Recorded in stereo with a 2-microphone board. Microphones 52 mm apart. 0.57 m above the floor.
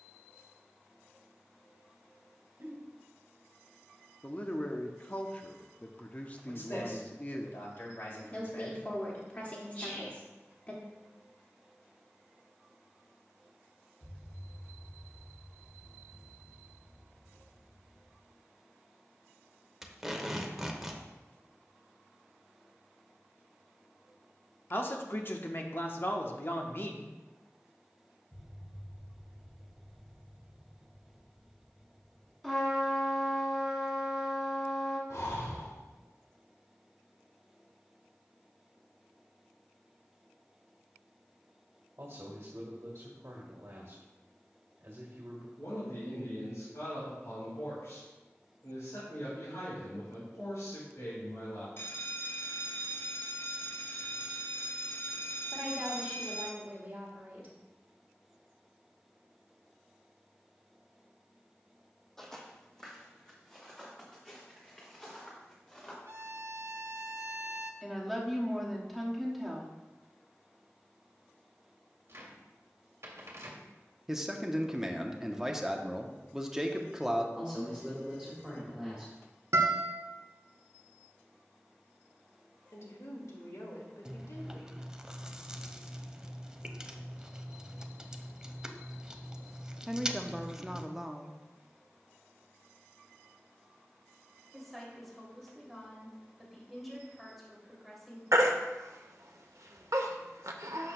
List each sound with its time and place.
2.6 s a giggle: 45° right (ahead or behind), 2 m
4.2 s a man speaking: 30° left (ahead or behind), 0.7 m
6.5 s a man speaking: 50° left (ahead or behind), 2 m
8.3 s a woman speaking: 30° left (ahead or behind), 1.4 m
9.7 s whispering: 30° left (ahead or behind), 3 m
14.0 s an explosion: 15° right (ahead or behind), 1.3 m
19.8 s tape being pulled: 10° right (ahead or behind), 0.9 m
24.7 s a man speaking: 45° left (ahead or behind), 0.9 m
28.3 s an explosion: 45° left (ahead or behind), 0.9 m
32.4 s a trumpet: 5° left (ahead or behind), 2 m
35.1 s breathing: 65° left (ahead or behind), 1.3 m
42.0 s a man speaking: 50° right (ahead or behind), 1.9 m
45.6 s a man speaking: 65° left (ahead or behind), 3.5 m
51.8 s a bell: 50° left (ahead or behind), 0.8 m
55.5 s a woman speaking: 30° right (ahead or behind), 3 m
62.2 s footsteps: 5° left (ahead or behind), 1.4 m; by 66.0 s 15° left (ahead or behind), 5 m
66.1 s a violin: 55° right (ahead or behind), 0.7 m
67.8 s a woman speaking: centre (ahead or behind), 1.2 m
72.1 s a cupboard door: 55° right (ahead or behind), 1.6 m
74.1 s a man speaking: 10° right (ahead or behind), 0.7 m
77.3 s a man speaking: centre (ahead or behind), 2.5 m
79.5 s a guitar: 65° right (ahead or behind), 1.1 m
82.7 s a woman speaking: 65° left (ahead or behind), 1.8 m
84.0 s chewing: 15° right (ahead or behind), 0.6 m
89.9 s a woman speaking: 5° right (ahead or behind), 0.6 m
94.5 s a woman speaking: 5° left (ahead or behind), 2.5 m
98.3 s a baby crying: 75° right (ahead or behind), 0.8 m